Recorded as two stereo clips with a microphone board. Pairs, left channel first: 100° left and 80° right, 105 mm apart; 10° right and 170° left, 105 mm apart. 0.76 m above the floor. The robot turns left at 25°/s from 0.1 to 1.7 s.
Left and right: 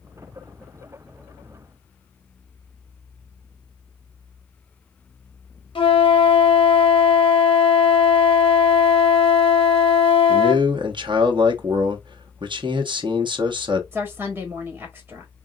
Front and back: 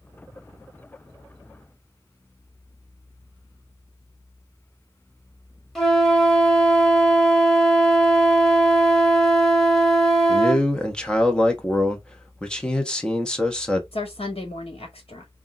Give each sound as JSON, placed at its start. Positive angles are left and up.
{"t": 5.8, "sound": "a flute", "azimuth_deg": 75, "distance_m": 1.3}
{"t": 10.3, "sound": "a man speaking", "azimuth_deg": -90, "distance_m": 1.2}
{"t": 13.9, "sound": "a woman speaking", "azimuth_deg": -5, "distance_m": 1.7}